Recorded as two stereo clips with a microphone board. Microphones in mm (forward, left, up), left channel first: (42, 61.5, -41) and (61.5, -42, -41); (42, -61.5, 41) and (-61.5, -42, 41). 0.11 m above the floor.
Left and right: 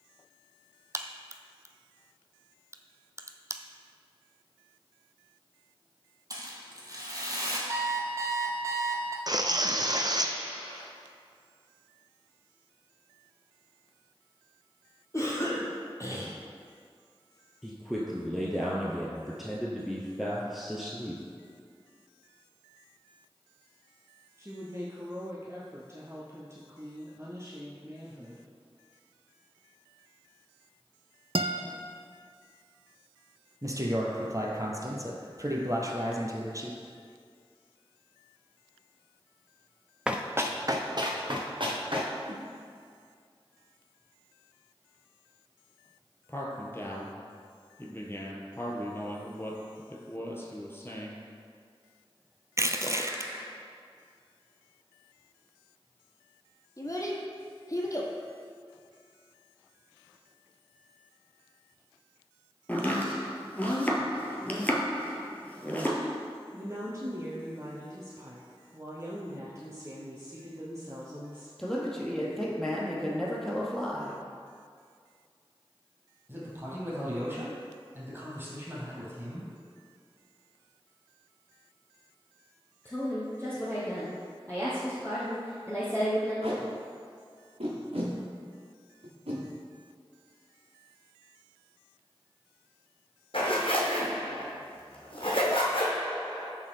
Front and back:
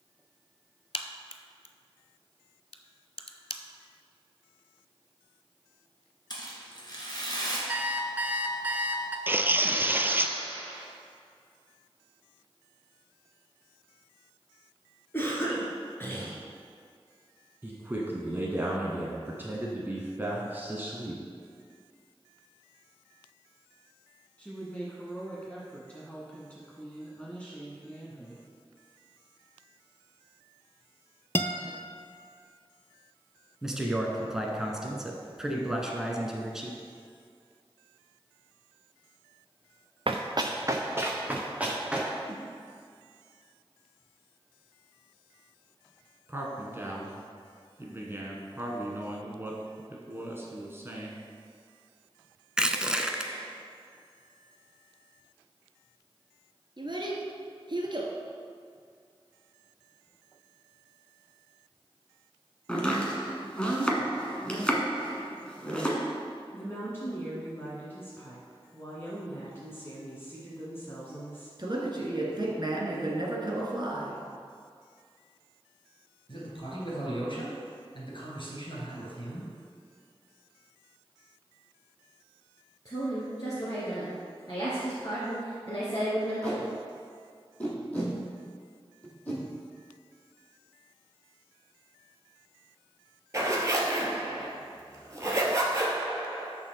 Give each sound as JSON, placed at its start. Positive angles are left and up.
{"t": 0.9, "sound": "a crack", "azimuth_deg": -20, "distance_m": 0.5}
{"t": 6.3, "sound": "a rattle", "azimuth_deg": -40, "distance_m": 1.9}
{"t": 7.7, "sound": "an alarm clock", "azimuth_deg": -120, "distance_m": 0.8}
{"t": 9.3, "sound": "tearing paper", "azimuth_deg": -120, "distance_m": 0.6}
{"t": 15.1, "sound": "a cough", "azimuth_deg": 50, "distance_m": 2.0}
{"t": 17.6, "sound": "a man speaking", "azimuth_deg": -165, "distance_m": 1.1}
{"t": 24.4, "sound": "a woman speaking", "azimuth_deg": -75, "distance_m": 1.4}
{"t": 31.4, "sound": "a guitar", "azimuth_deg": -80, "distance_m": 0.6}
{"t": 33.6, "sound": "a man speaking", "azimuth_deg": -110, "distance_m": 1.3}
{"t": 40.1, "sound": "running footsteps", "azimuth_deg": -160, "distance_m": 0.9}
{"t": 42.3, "sound": "a whoosh", "azimuth_deg": -75, "distance_m": 2.5}
{"t": 46.3, "sound": "a man speaking", "azimuth_deg": 135, "distance_m": 1.3}
{"t": 52.6, "sound": "crushing", "azimuth_deg": -115, "distance_m": 0.5}
{"t": 56.8, "sound": "a child speaking", "azimuth_deg": 145, "distance_m": 1.5}
{"t": 62.7, "sound": "chopping", "azimuth_deg": 55, "distance_m": 1.5}
{"t": 66.5, "sound": "a woman speaking", "azimuth_deg": -55, "distance_m": 1.7}
{"t": 71.6, "sound": "a man speaking", "azimuth_deg": -175, "distance_m": 1.9}
{"t": 76.3, "sound": "a man speaking", "azimuth_deg": -15, "distance_m": 3.0}
{"t": 82.8, "sound": "a woman speaking", "azimuth_deg": 30, "distance_m": 2.0}
{"t": 86.4, "sound": "tape being pulled", "azimuth_deg": -85, "distance_m": 3.0}
{"t": 93.3, "sound": "a zipper", "azimuth_deg": 110, "distance_m": 2.0}